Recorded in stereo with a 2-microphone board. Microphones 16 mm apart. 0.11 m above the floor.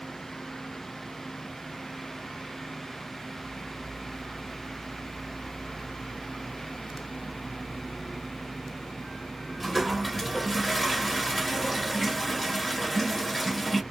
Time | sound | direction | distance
9.6 | a toilet flushing | 5° left (ahead or behind) | 0.8 m